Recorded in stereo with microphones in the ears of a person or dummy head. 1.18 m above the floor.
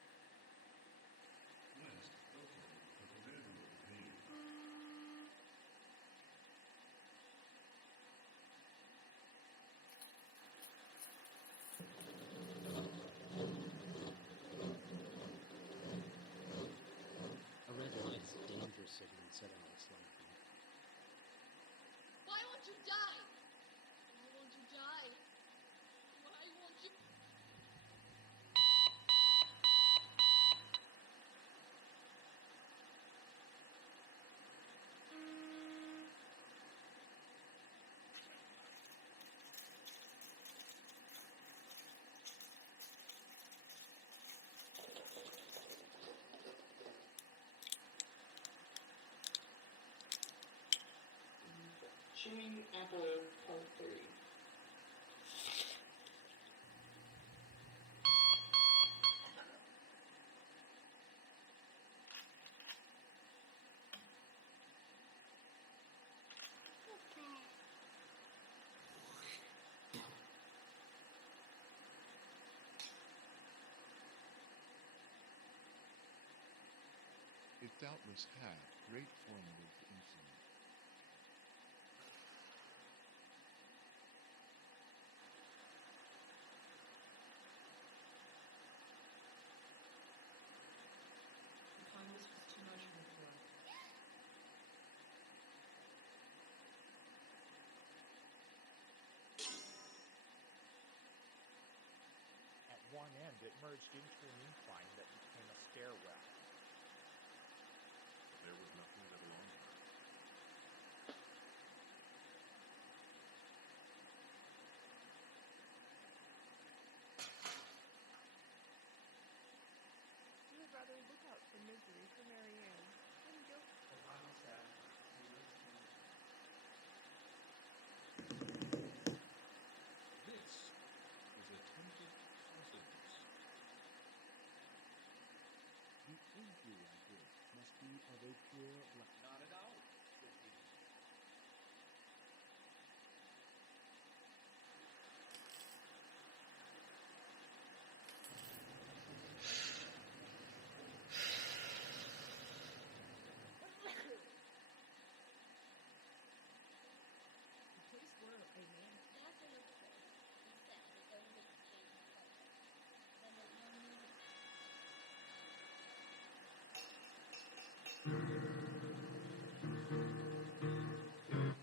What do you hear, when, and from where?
1.7 s a man speaking: 55° right (ahead or behind), 9 m
4.3 s an alarm: 20° left (ahead or behind), 4 m
9.9 s keys jangling: 40° left (ahead or behind), 1.5 m
11.8 s sawing: 25° left (ahead or behind), 0.7 m
17.7 s a man speaking: 25° left (ahead or behind), 0.7 m
22.3 s a shout: 25° left (ahead or behind), 1.5 m
27.0 s an alarm clock: 55° right (ahead or behind), 0.7 m
35.1 s an alarm: 10° right (ahead or behind), 3 m
38.1 s a zipper: 15° left (ahead or behind), 4.5 m
44.8 s running footsteps: 30° right (ahead or behind), 1.5 m; by 47.1 s 50° right (ahead or behind), 3 m
47.2 s crushing: 55° left (ahead or behind), 0.7 m
51.4 s chewing: 35° left (ahead or behind), 1.3 m
56.6 s an alarm clock: 80° right, 3 m
59.2 s a cough: 70° right (ahead or behind), 8.5 m
62.1 s a rattle: 10° left (ahead or behind), 2.5 m
66.8 s a child speaking: 5° right (ahead or behind), 1.5 m
68.8 s throat clearing: 60° right (ahead or behind), 4.5 m
72.8 s breaking glass: 55° right (ahead or behind), 5.5 m
77.6 s a man speaking: 55° right (ahead or behind), 0.5 m
82.0 s an explosion: 20° right (ahead or behind), 4.5 m
91.8 s a woman speaking: 85° right, 5 m
93.6 s a gasp: 55° right (ahead or behind), 1.6 m
99.4 s a chime: 5° right (ahead or behind), 3 m
102.7 s a man speaking: 10° right (ahead or behind), 0.5 m
108.3 s a man speaking: 70° right (ahead or behind), 1.4 m
111.1 s a snare drum: centre (ahead or behind), 0.5 m
117.2 s crushing: 50° right (ahead or behind), 2 m
120.5 s a woman speaking: 15° right (ahead or behind), 0.6 m
123.9 s a man speaking: 15° right (ahead or behind), 7 m
128.2 s tapping: 15° left (ahead or behind), 0.6 m
130.2 s a man speaking: 65° left (ahead or behind), 1.5 m
136.0 s a man speaking: 20° right (ahead or behind), 0.6 m
139.2 s a man speaking: 15° right (ahead or behind), 2.5 m
145.3 s cutlery clinking: 20° right (ahead or behind), 0.5 m
148.3 s breathing: 55° right (ahead or behind), 5.5 m
153.6 s a sneeze: 25° right (ahead or behind), 1.2 m
157.8 s a woman speaking: 50° left (ahead or behind), 0.8 m
159.1 s a woman speaking: 30° left (ahead or behind), 2.5 m
164.2 s a trumpet: 50° left (ahead or behind), 0.9 m
166.7 s a bell: 15° right (ahead or behind), 3.5 m
168.1 s a piano: 60° left (ahead or behind), 0.6 m